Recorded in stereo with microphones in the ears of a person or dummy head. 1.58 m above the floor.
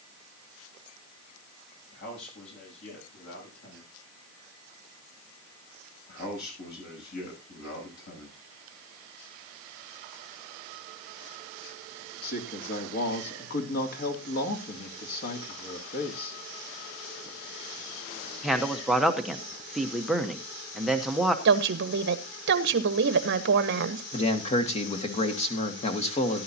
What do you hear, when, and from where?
1.9 s a man speaking: 70° left (ahead or behind), 9.5 m
6.1 s a man speaking: 60° left (ahead or behind), 9.5 m
12.2 s a man speaking: 55° left (ahead or behind), 3 m
18.4 s a man speaking: centre (ahead or behind), 1.1 m
21.4 s a woman speaking: 65° right (ahead or behind), 1.3 m
24.1 s a man speaking: 35° left (ahead or behind), 1.9 m